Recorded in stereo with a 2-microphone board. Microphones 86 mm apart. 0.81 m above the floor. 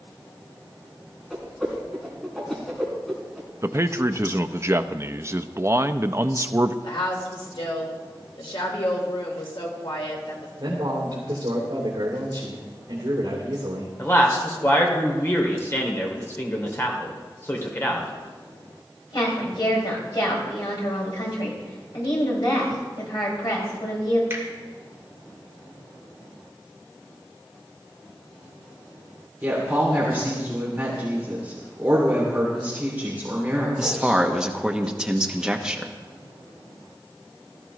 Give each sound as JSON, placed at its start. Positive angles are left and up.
{"t": 1.3, "sound": "a whoosh", "side_deg": 0, "distance_m": 3.5}
{"t": 3.6, "sound": "a man speaking", "side_deg": -30, "distance_m": 0.5}
{"t": 6.8, "sound": "a woman speaking", "side_deg": 75, "distance_m": 3.5}
{"t": 10.6, "sound": "a man speaking", "side_deg": -60, "distance_m": 2.5}
{"t": 14.0, "sound": "a man speaking", "side_deg": 30, "distance_m": 2.5}
{"t": 19.1, "sound": "a woman speaking", "side_deg": 60, "distance_m": 5.0}
{"t": 24.3, "sound": "a finger snap", "side_deg": -25, "distance_m": 2.5}
{"t": 29.4, "sound": "a woman speaking", "side_deg": -20, "distance_m": 2.5}
{"t": 33.8, "sound": "a man speaking", "side_deg": -10, "distance_m": 1.1}